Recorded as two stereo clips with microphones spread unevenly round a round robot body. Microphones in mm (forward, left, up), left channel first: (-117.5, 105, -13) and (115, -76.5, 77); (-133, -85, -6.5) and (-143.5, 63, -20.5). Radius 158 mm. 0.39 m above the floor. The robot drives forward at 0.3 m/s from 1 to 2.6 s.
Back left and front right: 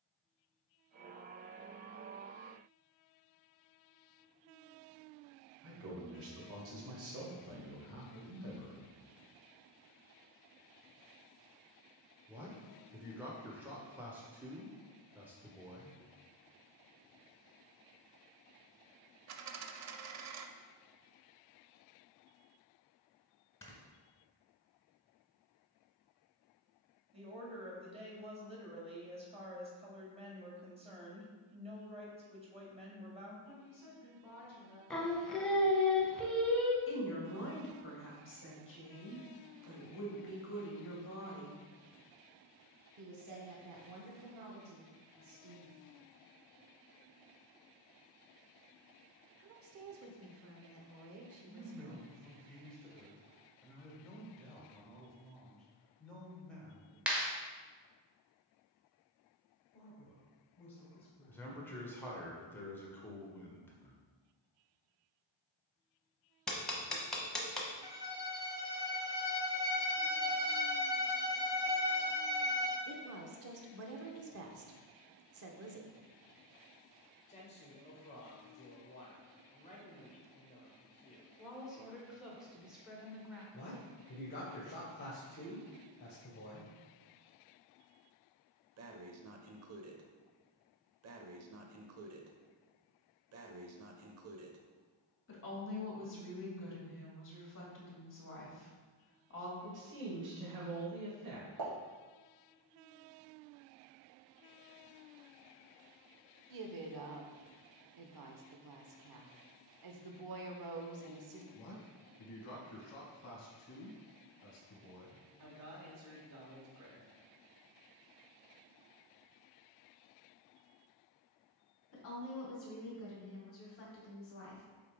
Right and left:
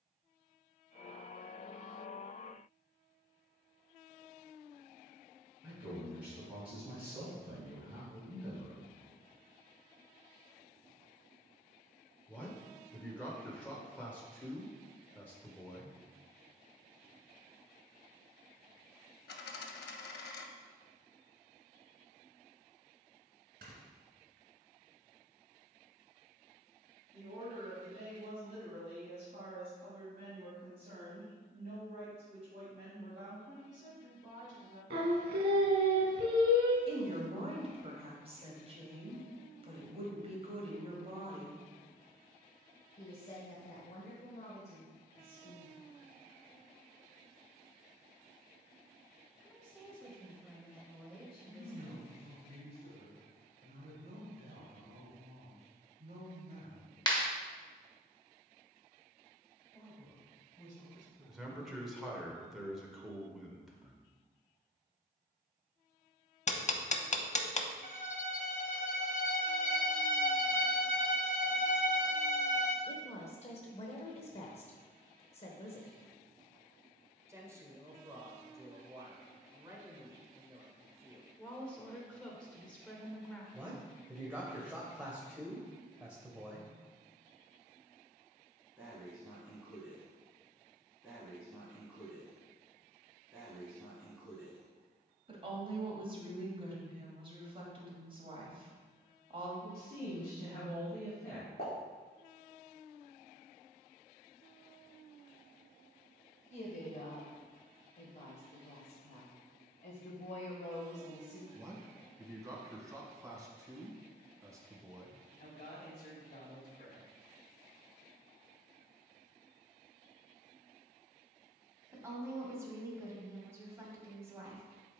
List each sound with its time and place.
5.6 s a man speaking: 15° left, 2 m
12.3 s a man speaking: 165° right, 1.0 m
19.3 s a dropped coin: 80° right, 0.5 m
23.6 s snoring: 65° left, 1.8 m
27.1 s a woman speaking: 40° left, 1.9 m
33.5 s a woman speaking: 135° left, 2.5 m
34.9 s singing: 55° left, 0.6 m
36.9 s a woman speaking: 130° left, 2 m
43.0 s a woman speaking: 55° right, 1.1 m
49.4 s a woman speaking: 10° left, 1.4 m
51.5 s a man speaking: 70° left, 2 m
57.1 s a clap: 140° right, 1.2 m
59.7 s a woman speaking: 160° right, 2.5 m
61.3 s a man speaking: 170° left, 1.4 m
66.5 s ticking: 130° right, 0.9 m
67.8 s a violin: 125° right, 0.8 m
72.9 s a woman speaking: 75° right, 1.0 m
77.3 s a man speaking: 145° left, 1.7 m
81.4 s a woman speaking: 170° right, 1.4 m
83.5 s a man speaking: 175° left, 1.4 m
88.8 s breathing: 10° left, 0.8 m
95.3 s a woman speaking: 135° left, 2.5 m
99.6 s a woman speaking: 10° right, 2.5 m
101.6 s a pop: 20° right, 3 m
106.5 s a woman speaking: 40° right, 1.1 m
111.5 s a man speaking: 160° left, 2.5 m
115.4 s a man speaking: 70° right, 1.5 m
121.9 s a woman speaking: 165° left, 2 m